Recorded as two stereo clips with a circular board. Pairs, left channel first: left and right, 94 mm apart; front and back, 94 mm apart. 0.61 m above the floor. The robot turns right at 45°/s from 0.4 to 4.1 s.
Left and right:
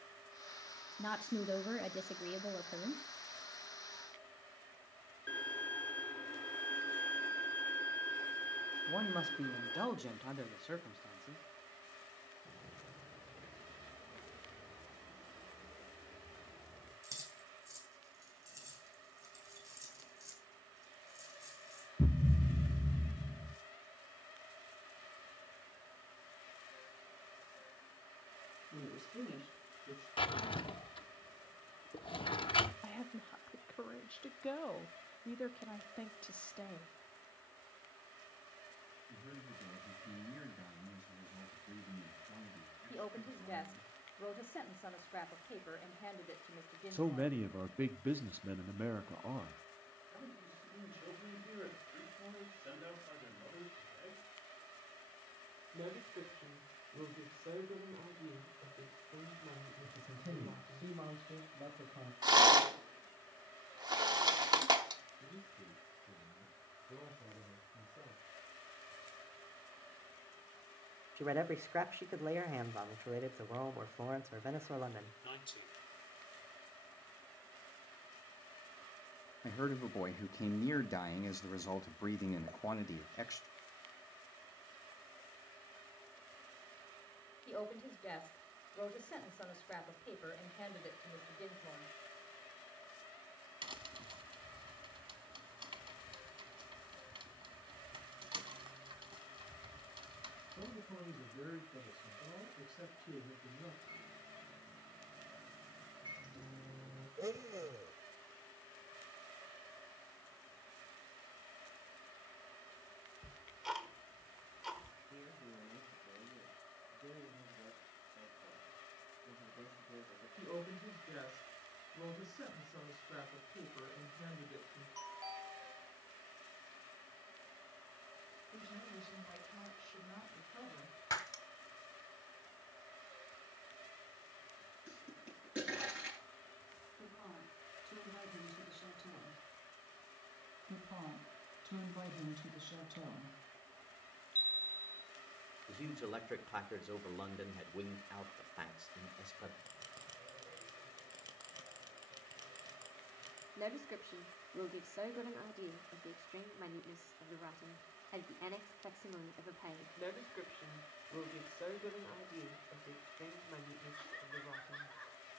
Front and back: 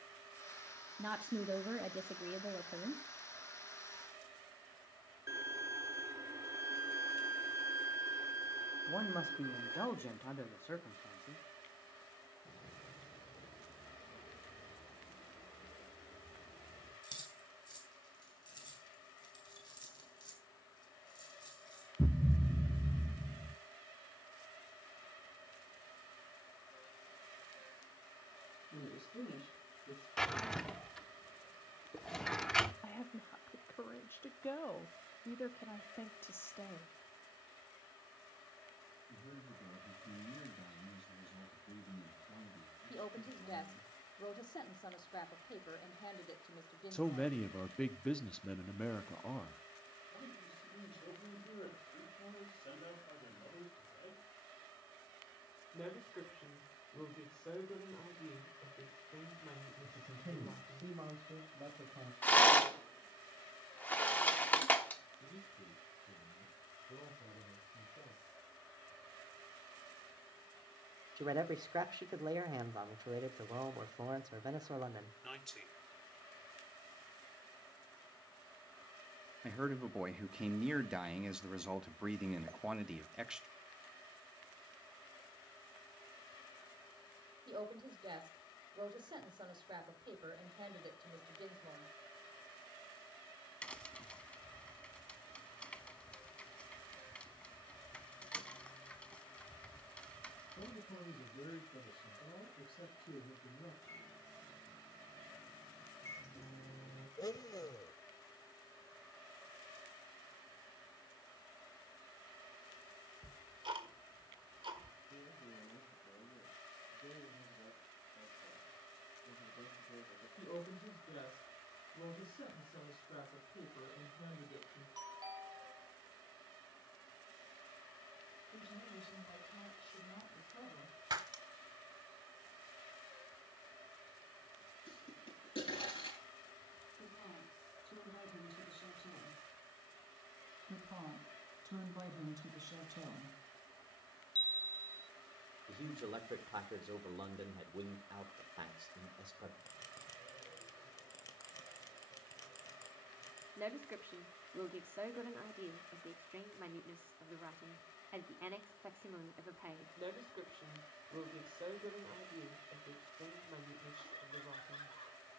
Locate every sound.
1.0 s a woman speaking: 130° left, 0.8 m; by 3.0 s 135° right, 0.8 m
5.3 s a violin: 155° left, 1.5 m
8.9 s a man speaking: 5° right, 1.1 m
12.4 s footsteps: 30° right, 6.5 m; by 16.9 s 5° right, 7.5 m
17.0 s keys jangling: 35° right, 3.5 m
22.0 s a thud: 50° left, 0.6 m
28.7 s a woman speaking: 5° right, 6.5 m
30.2 s a drawer: 85° left, 0.6 m
32.8 s a woman speaking: 30° left, 0.7 m
39.1 s a man speaking: 15° right, 10 m
42.9 s a woman speaking: 25° left, 1.4 m
46.9 s a man speaking: 65° right, 0.7 m
50.1 s a man speaking: 20° right, 10 m
55.7 s a woman speaking: 80° right, 2.5 m
59.8 s a man speaking: 135° right, 3 m
62.2 s a rattle: 70° right, 1.2 m
65.2 s a man speaking: 15° left, 6.5 m
71.2 s a man speaking: 150° right, 1.2 m
75.2 s a man speaking: 85° left, 1.3 m
79.4 s a man speaking: 105° left, 0.8 m
82.5 s a clink: 115° right, 2.5 m
87.5 s a woman speaking: 165° left, 2.5 m
93.6 s a crack: 75° right, 0.9 m
100.5 s a man speaking: 10° right, 6.5 m
103.8 s a microwave: 60° right, 3 m
107.2 s a blender: 40° right, 0.6 m
113.2 s ticking: 175° right, 1.7 m
115.1 s a man speaking: 10° right, 9 m
120.4 s a woman speaking: 5° right, 6 m
125.0 s a doorbell: 140° right, 3 m
128.5 s a woman speaking: 5° left, 6.5 m
131.1 s breaking glass: 140° left, 1.2 m
134.9 s a pop: 15° right, 9.5 m
137.0 s a woman speaking: straight ahead, 5.5 m
140.7 s a woman speaking: 130° right, 6 m
144.3 s a chime: 150° left, 1.3 m
145.7 s a man speaking: 170° right, 1.8 m
149.6 s a bell: 50° right, 1.4 m
153.6 s a woman speaking: 125° right, 1.5 m
160.0 s a woman speaking: 160° left, 1.9 m
163.9 s laughter: 10° left, 7.5 m